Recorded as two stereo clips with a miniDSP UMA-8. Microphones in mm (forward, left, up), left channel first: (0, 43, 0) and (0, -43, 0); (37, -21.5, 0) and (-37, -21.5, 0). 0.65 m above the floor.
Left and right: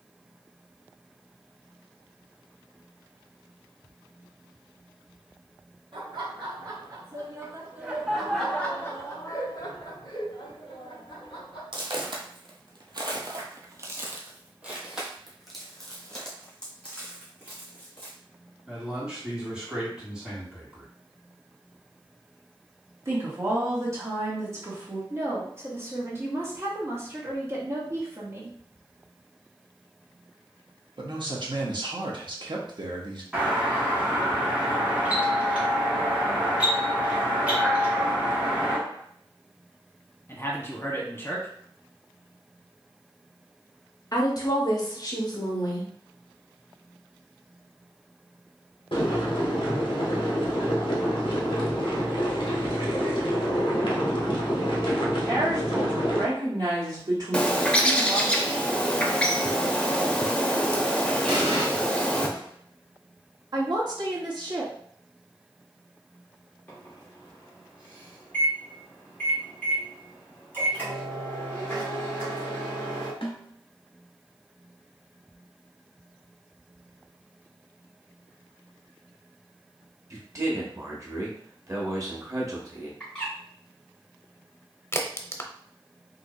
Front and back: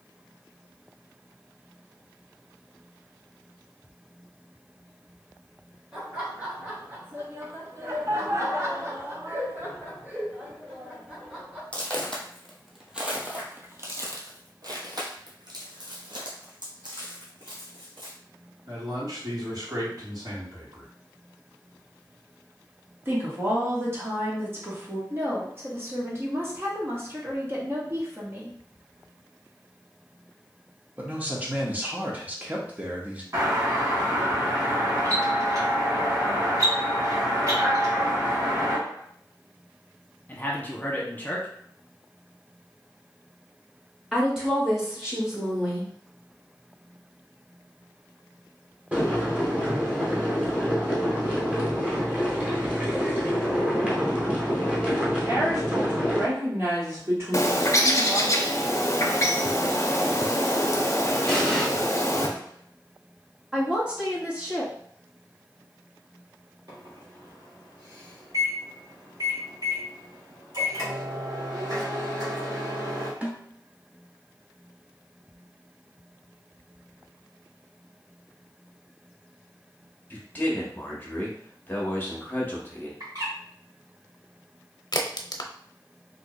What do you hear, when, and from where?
5.9 s laughter: 110° right, 1.5 m; by 11.6 s 110° left, 2 m
11.7 s footsteps: 70° right, 1.3 m; by 18.2 s 160° left, 2.5 m
18.7 s a man speaking: 170° right, 2.0 m
23.1 s a woman speaking: 135° right, 1.6 m
25.1 s a woman speaking: 135° right, 1.2 m
31.0 s a man speaking: 110° right, 1.0 m
33.3 s a doorbell: 160° right, 1.4 m
40.3 s a man speaking: 50° left, 1.0 m
44.1 s a woman speaking: 100° left, 0.9 m
48.9 s boiling: 110° left, 1.2 m
55.3 s a woman speaking: 125° right, 1.8 m
57.3 s a bird: 15° left, 0.6 m
61.3 s an explosion: 85° right, 1.4 m
63.5 s a woman speaking: 105° right, 1.2 m
66.7 s a microwave: 160° left, 1.6 m
73.2 s a snare drum: 110° left, 0.9 m
80.1 s a man speaking: 55° right, 1.2 m
83.0 s a bird: 170° left, 1.8 m
84.9 s a crack: 30° left, 0.5 m